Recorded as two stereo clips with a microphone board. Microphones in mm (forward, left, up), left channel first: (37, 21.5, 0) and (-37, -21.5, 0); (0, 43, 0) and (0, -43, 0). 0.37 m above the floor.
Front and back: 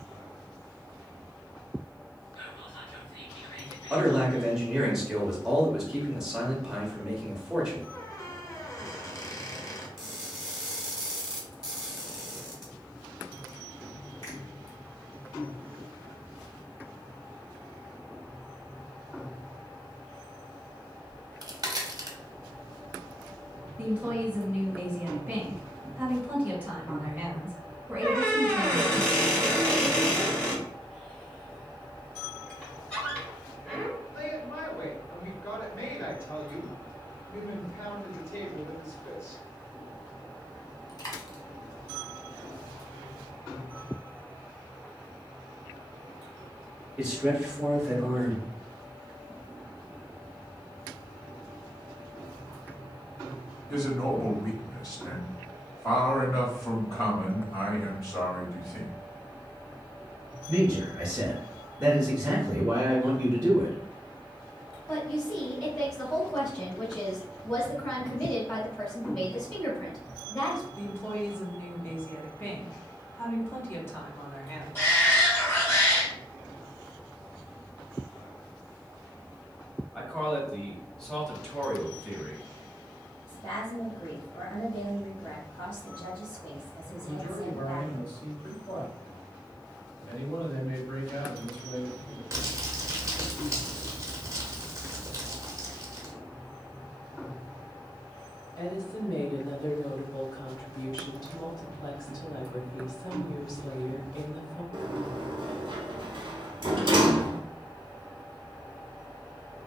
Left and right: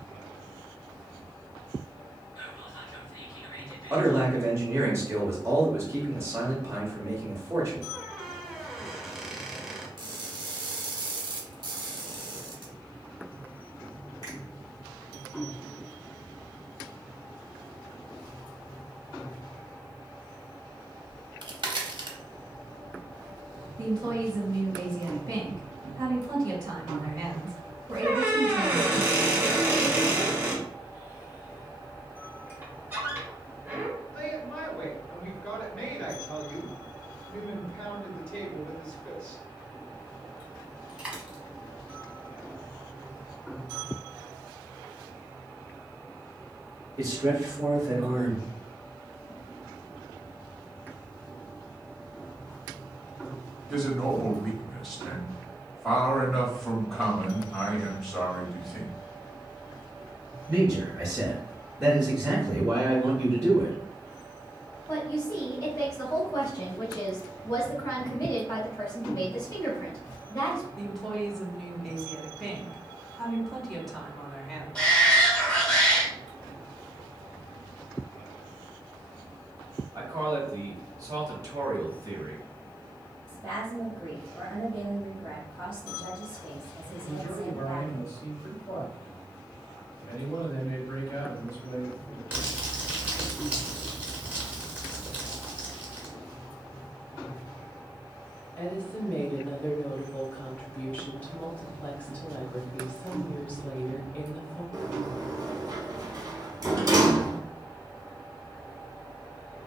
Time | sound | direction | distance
2.4 | whispering | 60° left | 2.0 m
3.9 | a man speaking | 75° right | 1.0 m
7.9 | a squeak | 5° right | 0.6 m
10.0 | crushing | 65° right | 1.4 m
14.2 | a finger snap | 60° left | 1.6 m
21.1 | a crack | 110° right | 0.7 m
23.8 | a woman speaking | 85° right | 1.6 m
28.0 | a squeak | 45° right | 1.0 m
34.1 | a woman speaking | 30° left | 1.3 m
40.9 | a dropped coin | 10° right | 1.0 m
47.0 | a man speaking | 75° right | 1.2 m
53.7 | a man speaking | 5° left | 1.5 m
60.5 | a man speaking | 105° right | 1.2 m
64.9 | a woman speaking | 55° left | 1.3 m
70.8 | a woman speaking | 10° left | 0.9 m
74.8 | a shout | 35° left | 1.0 m
79.9 | a man speaking | 55° right | 1.5 m
83.3 | a woman speaking | 25° left | 1.6 m
87.0 | a man speaking | 45° left | 1.8 m
92.3 | crumpling | 150° right | 0.9 m
98.6 | a woman speaking | 25° left | 1.2 m
104.7 | a sliding door | 130° right | 0.6 m